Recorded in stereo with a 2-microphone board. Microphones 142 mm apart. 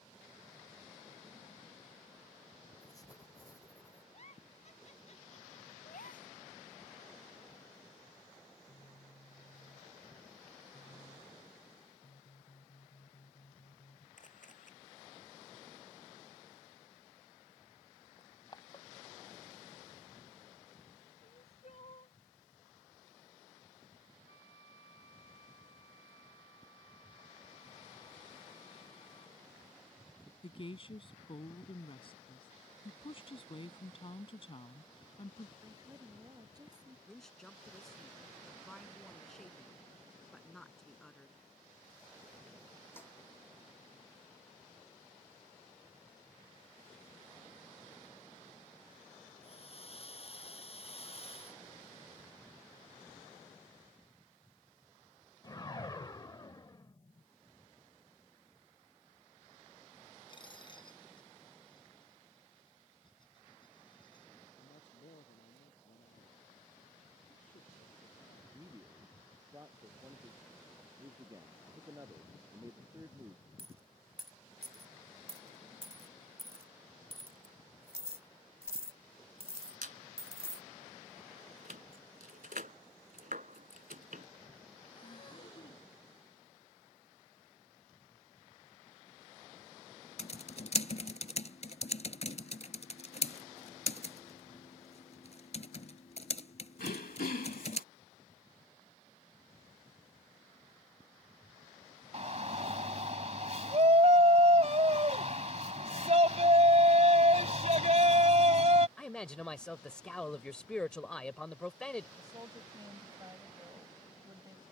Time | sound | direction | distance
2.8 | writing | 25° left (ahead or behind) | ?
4.1 | a giggle | 50° left (ahead or behind) | ?
5.8 | a gasp | 70° left (ahead or behind) | ?
8.5 | a phone buzzing | 55° left (ahead or behind) | ?
14.2 | a camera shutter | 65° left (ahead or behind) | ?
18.2 | crushing | 35° left (ahead or behind) | ?
21.2 | crying | 50° left (ahead or behind) | ?
24.3 | a flute | 45° left (ahead or behind) | ?
30.4 | a woman speaking | 40° left (ahead or behind) | ?
35.6 | a woman speaking | 30° right (ahead or behind) | ?
37.1 | a woman speaking | 5° left (ahead or behind) | ?
43.0 | a snare drum | 15° left (ahead or behind) | ?
49.4 | a hiss | 45° left (ahead or behind) | ?
55.4 | a whoosh | 30° left (ahead or behind) | ?
60.3 | a dropped coin | 35° left (ahead or behind) | ?
64.6 | a man speaking | 65° left (ahead or behind) | ?
68.5 | a man speaking | 20° right (ahead or behind) | ?
73.6 | a dropped coin | 40° right (ahead or behind) | ?
79.8 | a squeak | 80° right | ?
84.9 | breathing | 40° left (ahead or behind) | ?
90.2 | typing on a keyboard | 50° left (ahead or behind) | ?
96.8 | throat clearing | 85° left | ?
102.1 | a shout | 50° right (ahead or behind) | ?
109.0 | a man speaking | 5° left (ahead or behind) | ?
112.2 | a woman speaking | 25° right (ahead or behind) | ?